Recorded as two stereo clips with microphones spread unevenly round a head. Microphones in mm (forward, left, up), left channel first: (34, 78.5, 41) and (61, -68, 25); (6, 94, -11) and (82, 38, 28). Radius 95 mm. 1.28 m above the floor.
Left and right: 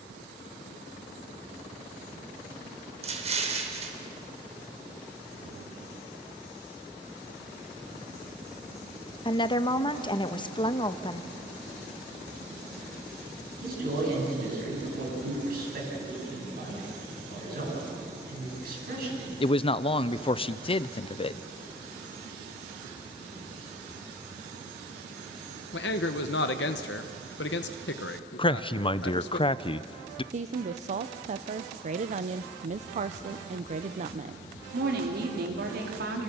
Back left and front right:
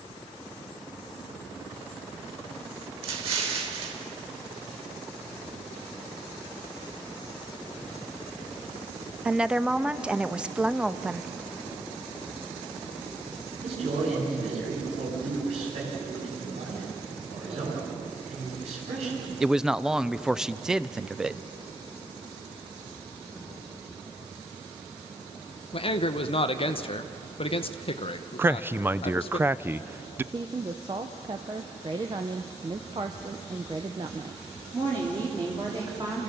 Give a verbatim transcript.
Another moment, and it was flung open. Its joy and its mystery offer new perspectives to life, its art, and its expression. It was not long before she did think of it. My anger was not against her, but against Pickering. Cracky, my dear, cracky. Seasoned with salt, pepper, grated onion, minced parsley, and grated nutmeg. Morning and evening were egg farm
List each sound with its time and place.
3.0 s an explosion: 35° right, 3 m
9.2 s a woman speaking: 40° left, 1.1 m
13.6 s a man speaking: 60° right, 9.5 m
19.4 s a man speaking: 85° left, 0.5 m
25.7 s a man speaking: 125° left, 0.9 m
28.4 s a man speaking: 45° left, 0.7 m
30.3 s a woman speaking: 110° right, 0.7 m
34.7 s a woman speaking: 110° right, 3 m